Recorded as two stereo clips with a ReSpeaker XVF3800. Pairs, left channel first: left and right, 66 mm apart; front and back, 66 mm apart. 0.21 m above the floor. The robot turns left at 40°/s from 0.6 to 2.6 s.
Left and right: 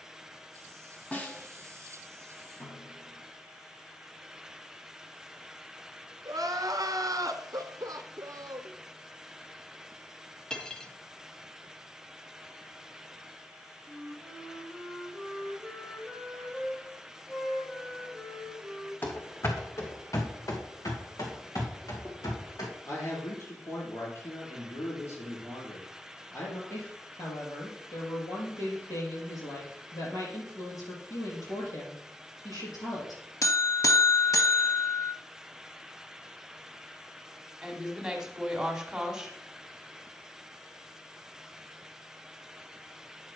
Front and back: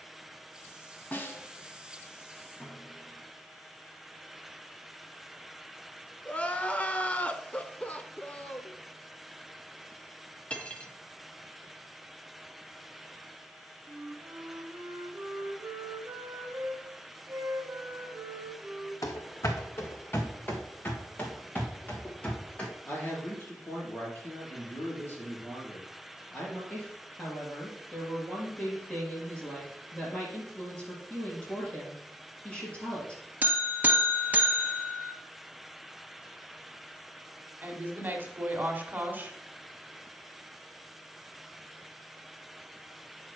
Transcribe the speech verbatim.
I have reached the point where I cannot endure this any longer. I am if, however, there were one big thing in his life that might influence her feeling toward him, he should tell it. And you're the next boy, Oshkosh.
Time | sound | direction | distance
1.1 | a snare drum | 35° left | 1.0 m
2.6 | a snare drum | 80° left | 4.5 m
6.2 | crying | 70° right | 0.6 m
10.5 | cutlery clinking | 20° left | 0.8 m
13.9 | a flute | 160° left | 1.3 m
19.0 | running footsteps | 30° left | 1.2 m
22.9 | a man speaking | 50° left | 4 m
26.7 | a woman speaking | 70° left | 4 m
33.4 | a buzzer | 120° left | 0.9 m
37.6 | a woman speaking | 160° right | 1.3 m